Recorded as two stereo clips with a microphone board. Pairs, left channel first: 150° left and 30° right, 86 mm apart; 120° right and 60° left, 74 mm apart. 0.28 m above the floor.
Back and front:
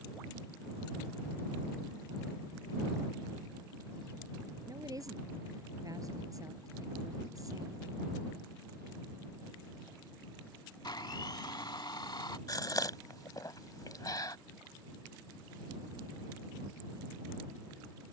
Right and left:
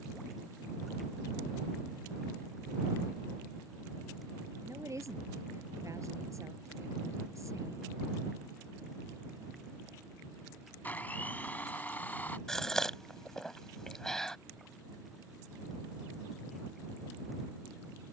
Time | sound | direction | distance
4.7 | a woman speaking | 15° left | ?
10.8 | a blender | 175° left | ?
12.5 | a gasp | 160° left | ?